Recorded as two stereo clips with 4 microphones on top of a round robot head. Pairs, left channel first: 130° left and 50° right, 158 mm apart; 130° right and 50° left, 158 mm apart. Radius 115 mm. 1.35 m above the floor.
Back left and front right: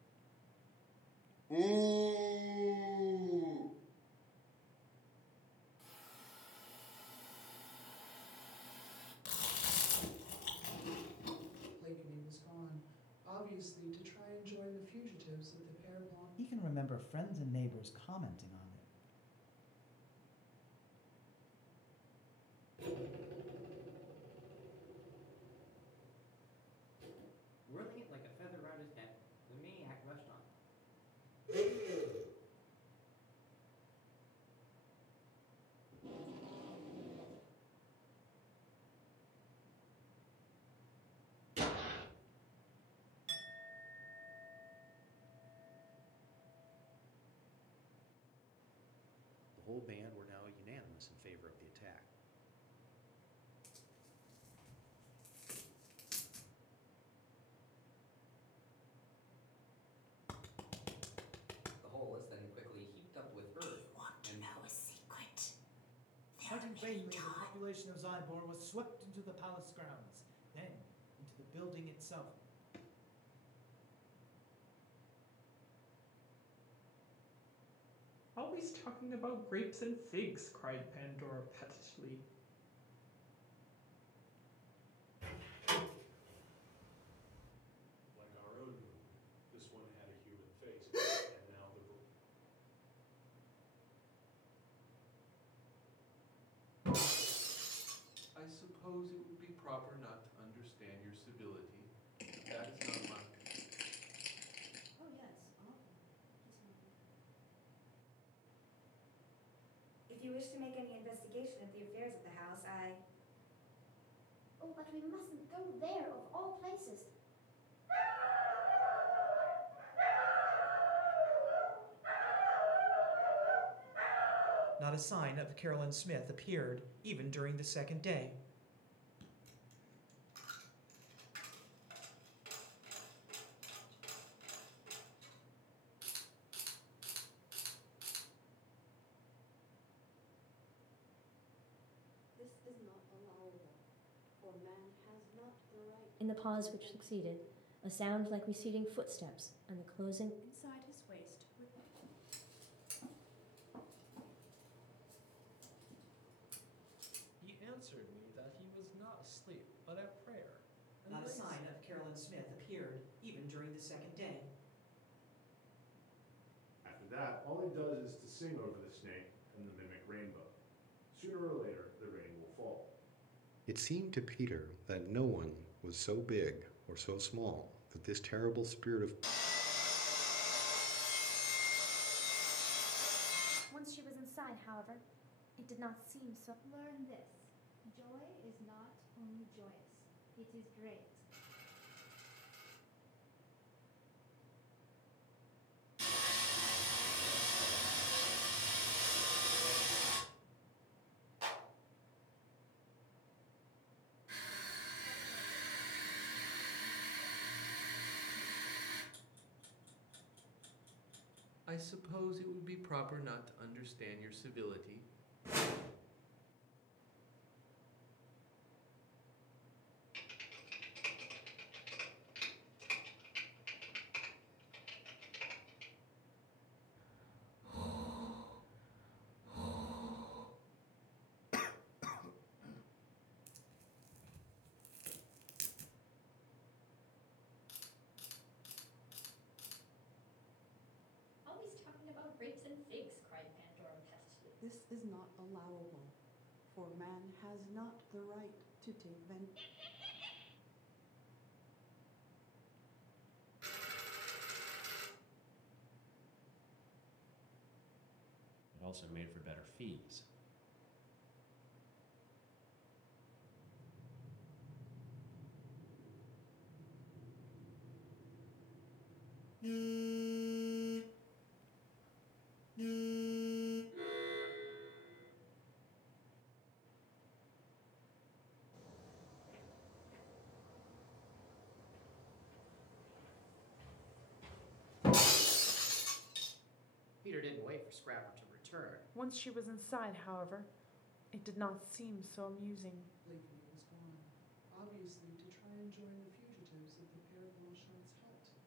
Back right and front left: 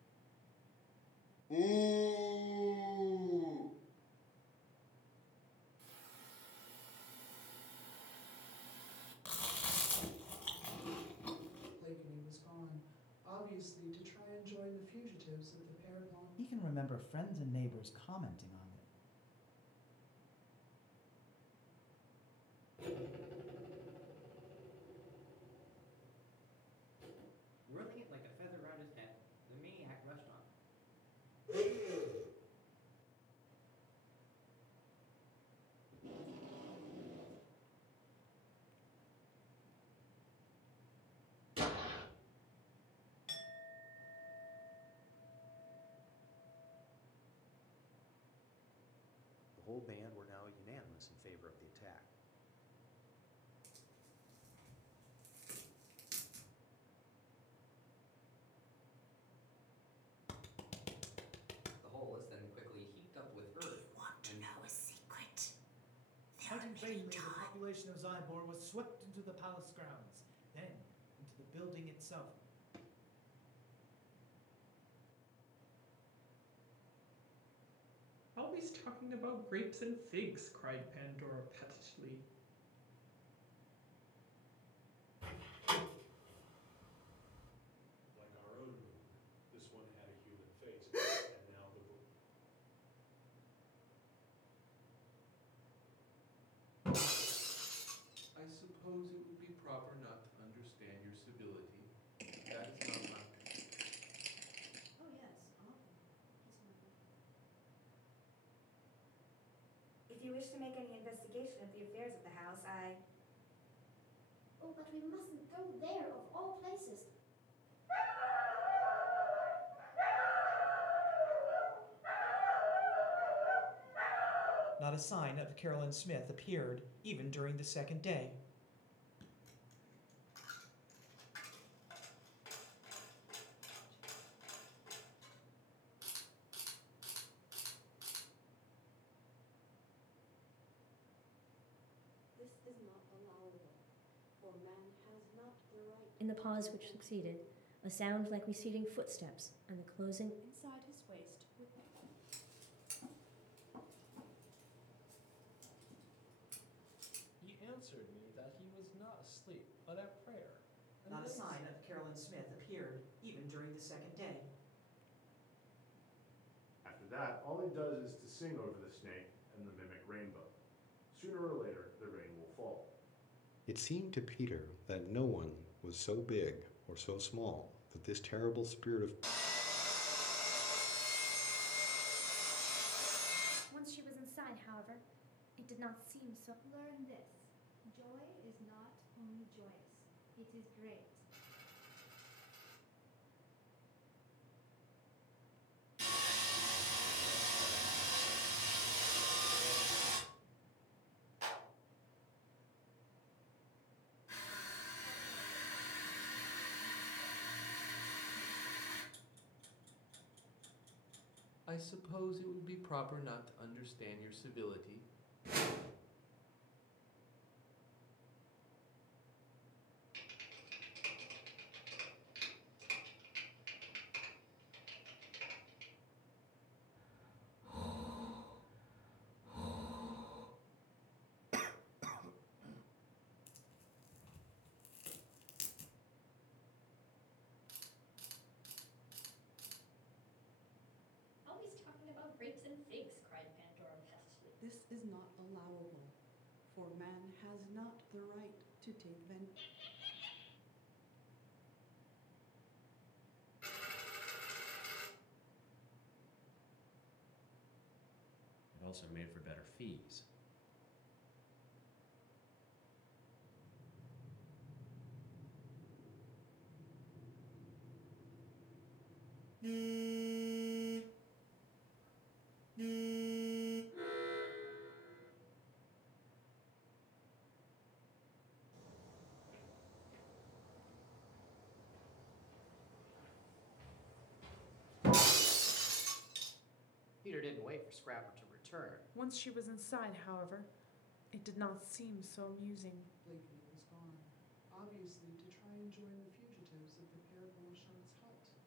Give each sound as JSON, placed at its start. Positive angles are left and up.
{"t": 1.5, "sound": "a shout", "azimuth_deg": -160, "distance_m": 0.6}
{"t": 5.8, "sound": "a hiss", "azimuth_deg": 35, "distance_m": 1.4}
{"t": 9.2, "sound": "chewing", "azimuth_deg": 155, "distance_m": 1.5}
{"t": 11.8, "sound": "a woman speaking", "azimuth_deg": -20, "distance_m": 6.0}
{"t": 16.4, "sound": "a man speaking", "azimuth_deg": 175, "distance_m": 0.8}
{"t": 22.8, "sound": "cutlery clinking", "azimuth_deg": -30, "distance_m": 3.0}
{"t": 27.7, "sound": "a man speaking", "azimuth_deg": 70, "distance_m": 2.5}
{"t": 31.5, "sound": "a blender", "azimuth_deg": -25, "distance_m": 2.5}
{"t": 35.9, "sound": "tape being pulled", "azimuth_deg": 10, "distance_m": 1.4}
{"t": 41.6, "sound": "an explosion", "azimuth_deg": -5, "distance_m": 5.0}
{"t": 43.3, "sound": "a clink", "azimuth_deg": -40, "distance_m": 1.9}
{"t": 49.6, "sound": "a man speaking", "azimuth_deg": -60, "distance_m": 0.8}
{"t": 53.6, "sound": "tearing paper", "azimuth_deg": 40, "distance_m": 2.5}
{"t": 60.3, "sound": "a clap", "azimuth_deg": -160, "distance_m": 0.5}
{"t": 61.8, "sound": "a man speaking", "azimuth_deg": 5, "distance_m": 5.5}
{"t": 63.6, "sound": "whispering", "azimuth_deg": 65, "distance_m": 1.2}
{"t": 66.5, "sound": "a man speaking", "azimuth_deg": 0, "distance_m": 1.4}
{"t": 72.7, "sound": "a drawer", "azimuth_deg": 100, "distance_m": 0.8}
{"t": 78.4, "sound": "a woman speaking", "azimuth_deg": 55, "distance_m": 1.3}
{"t": 85.2, "sound": "a door slam", "azimuth_deg": -10, "distance_m": 4.0}
{"t": 88.2, "sound": "a man speaking", "azimuth_deg": 0, "distance_m": 6.0}
{"t": 90.9, "sound": "a gasp", "azimuth_deg": 160, "distance_m": 0.6}
{"t": 96.8, "sound": "breaking glass", "azimuth_deg": -40, "distance_m": 4.0}
{"t": 98.3, "sound": "a man speaking", "azimuth_deg": 35, "distance_m": 3.0}
{"t": 102.2, "sound": "crushing", "azimuth_deg": 90, "distance_m": 1.0}
{"t": 105.0, "sound": "a woman speaking", "azimuth_deg": 5, "distance_m": 3.0}
{"t": 110.1, "sound": "a woman speaking", "azimuth_deg": -25, "distance_m": 4.0}
{"t": 114.6, "sound": "a woman speaking", "azimuth_deg": 30, "distance_m": 5.0}
{"t": 117.9, "sound": "a dog barking", "azimuth_deg": -45, "distance_m": 4.0}
{"t": 124.8, "sound": "a man speaking", "azimuth_deg": -80, "distance_m": 0.9}
{"t": 129.2, "sound": "a dropped coin", "azimuth_deg": -65, "distance_m": 1.6}
{"t": 136.0, "sound": "a camera shutter", "azimuth_deg": -20, "distance_m": 2.5}
{"t": 142.4, "sound": "a woman speaking", "azimuth_deg": -5, "distance_m": 4.5}
{"t": 146.2, "sound": "a woman speaking", "azimuth_deg": 10, "distance_m": 0.8}
{"t": 150.4, "sound": "a woman speaking", "azimuth_deg": 110, "distance_m": 1.5}
{"t": 151.8, "sound": "scissors", "azimuth_deg": 10, "distance_m": 3.0}
{"t": 157.4, "sound": "a man speaking", "azimuth_deg": -65, "distance_m": 1.2}
{"t": 161.1, "sound": "a man speaking", "azimuth_deg": -20, "distance_m": 3.5}
{"t": 166.8, "sound": "a man speaking", "azimuth_deg": -40, "distance_m": 2.0}
{"t": 173.7, "sound": "a man speaking", "azimuth_deg": -80, "distance_m": 0.6}
{"t": 179.2, "sound": "sawing", "azimuth_deg": 155, "distance_m": 1.6}
{"t": 183.7, "sound": "a woman speaking", "azimuth_deg": 20, "distance_m": 1.2}
{"t": 186.6, "sound": "a woman speaking", "azimuth_deg": 20, "distance_m": 1.3}
{"t": 191.3, "sound": "a dropped coin", "azimuth_deg": -15, "distance_m": 3.0}
{"t": 196.0, "sound": "sawing", "azimuth_deg": 0, "distance_m": 5.5}
{"t": 201.4, "sound": "a clap", "azimuth_deg": 5, "distance_m": 4.0}
{"t": 204.3, "sound": "crushing", "azimuth_deg": -55, "distance_m": 2.5}
{"t": 209.1, "sound": "ticking", "azimuth_deg": 25, "distance_m": 5.0}
{"t": 211.7, "sound": "a man speaking", "azimuth_deg": -65, "distance_m": 1.0}
{"t": 215.4, "sound": "a whoosh", "azimuth_deg": 25, "distance_m": 1.9}
{"t": 220.1, "sound": "typing on a keyboard", "azimuth_deg": 45, "distance_m": 3.5}
{"t": 227.0, "sound": "breathing", "azimuth_deg": -30, "distance_m": 2.5}
{"t": 231.5, "sound": "a cough", "azimuth_deg": 95, "distance_m": 0.8}
{"t": 233.5, "sound": "tearing paper", "azimuth_deg": -75, "distance_m": 1.2}
{"t": 237.7, "sound": "a camera shutter", "azimuth_deg": 80, "distance_m": 2.0}
{"t": 241.4, "sound": "a woman speaking", "azimuth_deg": 5, "distance_m": 4.5}
{"t": 244.6, "sound": "a woman speaking", "azimuth_deg": 20, "distance_m": 1.2}
{"t": 249.6, "sound": "laughter", "azimuth_deg": -135, "distance_m": 0.6}
{"t": 253.6, "sound": "a dropped coin", "azimuth_deg": -45, "distance_m": 2.5}
{"t": 258.7, "sound": "a man speaking", "azimuth_deg": -95, "distance_m": 0.8}
{"t": 263.4, "sound": "breathing", "azimuth_deg": -55, "distance_m": 4.5}
{"t": 269.6, "sound": "a phone buzzing", "azimuth_deg": 85, "distance_m": 1.6}
{"t": 273.9, "sound": "an alarm", "azimuth_deg": -20, "distance_m": 3.0}
{"t": 278.7, "sound": "footsteps", "azimuth_deg": 50, "distance_m": 2.0}
{"t": 285.0, "sound": "breaking glass", "azimuth_deg": 65, "distance_m": 3.0}
{"t": 287.2, "sound": "a man speaking", "azimuth_deg": -45, "distance_m": 1.4}
{"t": 289.1, "sound": "a woman speaking", "azimuth_deg": -150, "distance_m": 0.5}
{"t": 293.2, "sound": "a woman speaking", "azimuth_deg": -35, "distance_m": 2.0}